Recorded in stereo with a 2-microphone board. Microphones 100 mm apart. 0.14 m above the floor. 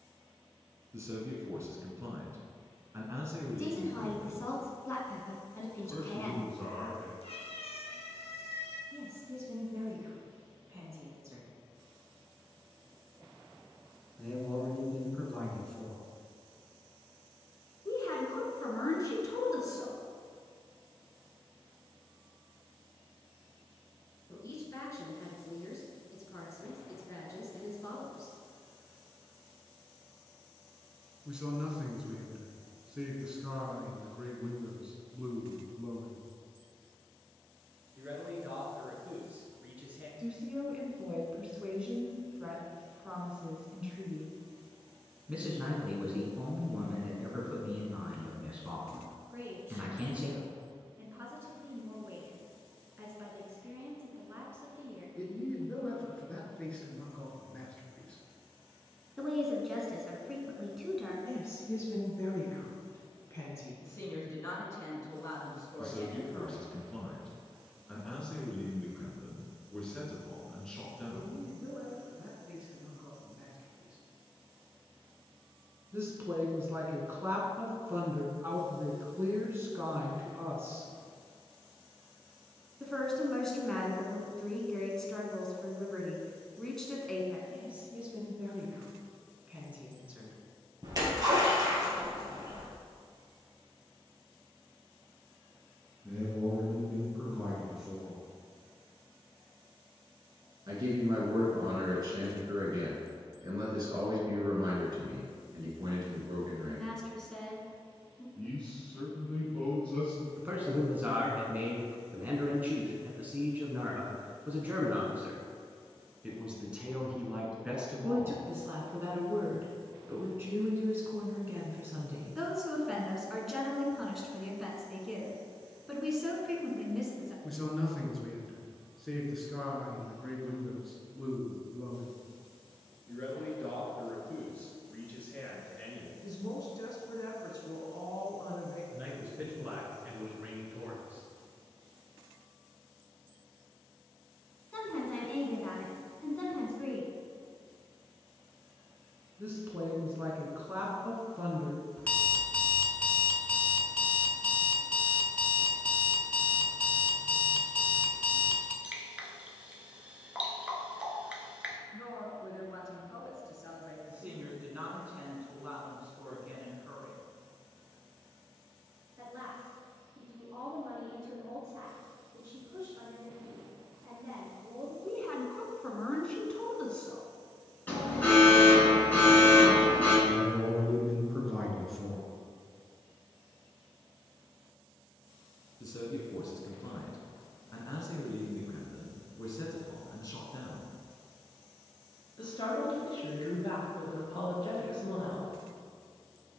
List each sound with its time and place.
0.9 s a man speaking: 30° right (ahead or behind), 1.1 m
3.6 s a woman speaking: 25° left (ahead or behind), 1.1 m
5.8 s a man speaking: 15° left (ahead or behind), 1.7 m
7.2 s a cat meowing: 85° left, 0.9 m
8.9 s a woman speaking: 30° right (ahead or behind), 2 m
14.2 s a man speaking: 10° left (ahead or behind), 1.4 m
17.9 s a woman speaking: 35° left (ahead or behind), 1.4 m
24.3 s a woman speaking: 30° left (ahead or behind), 1.6 m
31.2 s a man speaking: 10° right (ahead or behind), 1.1 m
38.0 s a man speaking: 15° right (ahead or behind), 1.6 m
40.2 s a woman speaking: 10° right (ahead or behind), 1.1 m
45.3 s a man speaking: 15° right (ahead or behind), 1.2 m
49.3 s a woman speaking: 25° right (ahead or behind), 1.3 m
55.2 s a man speaking: 10° left (ahead or behind), 1.7 m
59.2 s a woman speaking: centre (ahead or behind), 1.1 m
61.2 s a woman speaking: 25° left (ahead or behind), 1.6 m
63.8 s a woman speaking: 30° left (ahead or behind), 1.7 m
65.8 s a man speaking: 10° left (ahead or behind), 1.8 m
71.1 s a man speaking: 10° right (ahead or behind), 1.7 m
75.9 s a woman speaking: 25° right (ahead or behind), 1.3 m
82.8 s a woman speaking: 5° left (ahead or behind), 1.1 m
87.5 s a woman speaking: 15° right (ahead or behind), 1.5 m
90.8 s a splash: 40° right (ahead or behind), 2.0 m
96.0 s a man speaking: 5° right (ahead or behind), 1.6 m
100.7 s a man speaking: 40° right (ahead or behind), 1.8 m
106.7 s a woman speaking: 5° left (ahead or behind), 1.4 m
108.4 s a man speaking: 10° left (ahead or behind), 1.3 m
110.4 s a man speaking: 20° right (ahead or behind), 1.1 m
116.2 s a man speaking: 10° right (ahead or behind), 1.2 m
118.0 s a woman speaking: 25° right (ahead or behind), 1.1 m
122.3 s a woman speaking: 5° right (ahead or behind), 1.3 m
127.4 s a man speaking: centre (ahead or behind), 1.4 m
133.1 s a man speaking: 15° left (ahead or behind), 2 m
136.2 s a woman speaking: 40° left (ahead or behind), 1.4 m
138.9 s a man speaking: 15° right (ahead or behind), 1.9 m
144.7 s a woman speaking: 15° left (ahead or behind), 1.4 m
149.4 s a woman speaking: 20° right (ahead or behind), 1.2 m
152.0 s an alarm clock: 15° left (ahead or behind), 0.5 m
158.8 s dripping: 15° right (ahead or behind), 0.9 m
161.9 s a woman speaking: 30° left (ahead or behind), 1.4 m
164.1 s a woman speaking: 15° right (ahead or behind), 1.4 m
169.2 s a woman speaking: 35° right (ahead or behind), 1.5 m
175.0 s a woman speaking: 10° left (ahead or behind), 1.1 m
177.9 s an alarm: 20° left (ahead or behind), 1.9 m
180.2 s a man speaking: centre (ahead or behind), 1.4 m
185.8 s a man speaking: 35° left (ahead or behind), 1.3 m
192.4 s a woman speaking: 50° left (ahead or behind), 1.9 m